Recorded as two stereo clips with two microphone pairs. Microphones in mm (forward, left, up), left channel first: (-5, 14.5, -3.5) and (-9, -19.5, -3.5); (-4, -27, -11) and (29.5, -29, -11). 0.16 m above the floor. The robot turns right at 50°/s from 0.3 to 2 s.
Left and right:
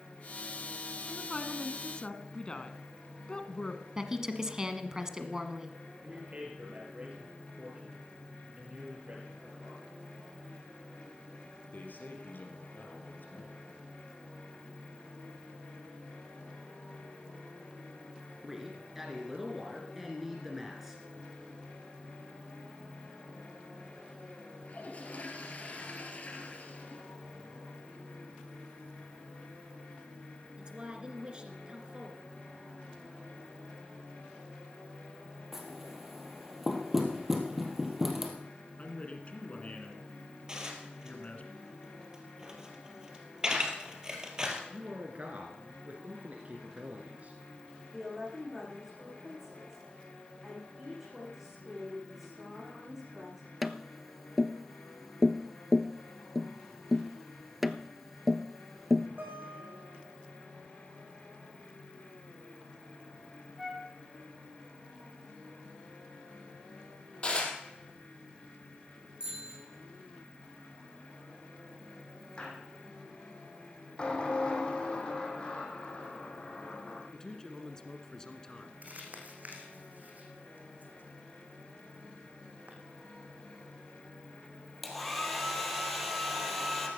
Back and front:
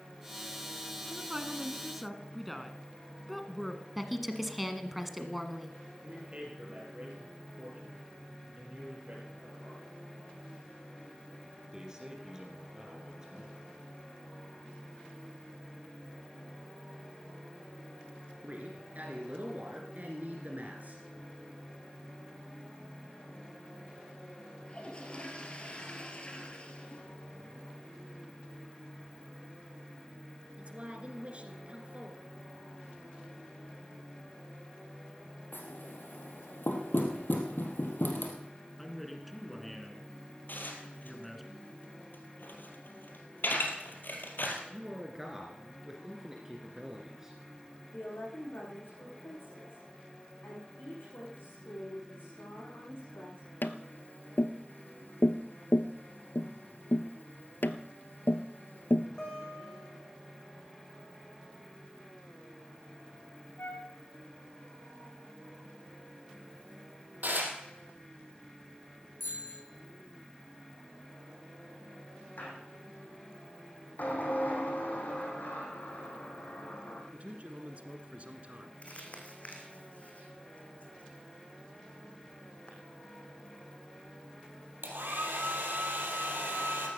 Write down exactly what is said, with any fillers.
When the final minute is up, we die. But we're... Becky took his hand and pressed it warmly. You paid for that great fortune, and you treasure her heart. They say he's a hell once more. Read, add a little water, and knead the mass. That's why I didn't wish them to come forward. I'm ready to run in. Your master. You are a god with infinite capabilities. The eleven brothers were princes, and each went to school with a star on his breast. The two gentlemen smoked for some time.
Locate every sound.
1.0 s a woman speaking: 45° left, 1.2 m; by 3.8 s 90° left, 1.2 m
4.0 s a woman speaking: 85° right, 1.2 m
6.0 s a man speaking: 50° right, 3.5 m
11.7 s a man speaking: 70° left, 3 m
18.4 s a man speaking: 10° right, 2.5 m
24.7 s a toilet flushing: 125° left, 2.5 m
30.6 s a woman speaking: 45° right, 2 m
35.5 s knocking: straight behind, 3 m
38.8 s a man speaking: 90° left, 2 m
40.5 s dishes clattering: 165° right, 2.5 m
44.7 s a man speaking: 75° right, 2 m
47.9 s a woman speaking: straight behind, 9.5 m
53.6 s tapping: straight behind, 0.6 m
59.2 s a guitar: 110° right, 6.5 m
63.6 s a flute: 175° left, 4 m
67.2 s dishes clattering: 25° left, 3 m
69.2 s a bicycle bell: 160° right, 7.5 m
72.4 s a squeak: 145° left, 3.5 m
77.1 s a man speaking: 20° left, 1.4 m
78.8 s crumpling: 130° right, 2.5 m
84.8 s a hair dryer: 5° right, 2.5 m